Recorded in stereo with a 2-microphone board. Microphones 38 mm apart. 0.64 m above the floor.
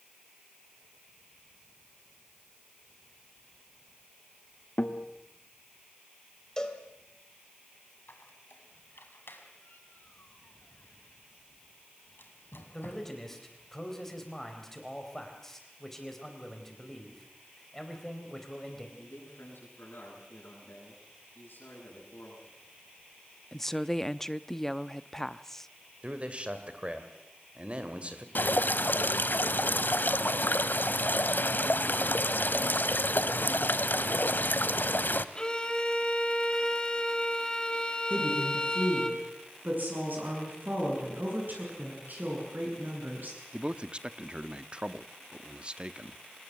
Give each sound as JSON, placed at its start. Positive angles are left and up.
{"t": 4.8, "sound": "a guitar", "side_deg": 50, "distance_m": 1.3}
{"t": 6.6, "sound": "a cowbell", "side_deg": 20, "distance_m": 2.5}
{"t": 8.1, "sound": "a squeak", "side_deg": 85, "distance_m": 2.5}
{"t": 12.7, "sound": "a man speaking", "side_deg": 10, "distance_m": 4.0}
{"t": 19.0, "sound": "a man speaking", "side_deg": 70, "distance_m": 8.5}
{"t": 23.5, "sound": "a woman speaking", "side_deg": 10, "distance_m": 0.6}
{"t": 26.0, "sound": "a man speaking", "side_deg": -35, "distance_m": 2.5}
{"t": 28.4, "sound": "dripping", "side_deg": 65, "distance_m": 0.7}
{"t": 35.4, "sound": "a violin", "side_deg": 25, "distance_m": 1.8}
{"t": 38.1, "sound": "a woman speaking", "side_deg": -55, "distance_m": 7.5}
{"t": 43.5, "sound": "a man speaking", "side_deg": -30, "distance_m": 0.8}